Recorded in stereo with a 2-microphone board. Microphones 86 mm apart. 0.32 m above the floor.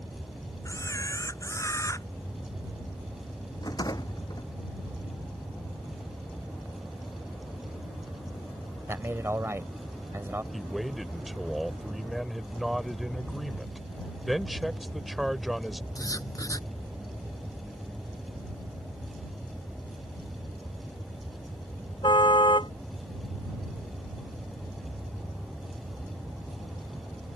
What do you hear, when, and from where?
0.7 s a camera shutter: 40° left (ahead or behind)
3.6 s a rattle: 50° left (ahead or behind)
8.9 s a man speaking: 30° right (ahead or behind)
10.5 s a man speaking: 5° right (ahead or behind)
15.9 s writing: 45° left (ahead or behind)
22.0 s a car horn: 70° left (ahead or behind)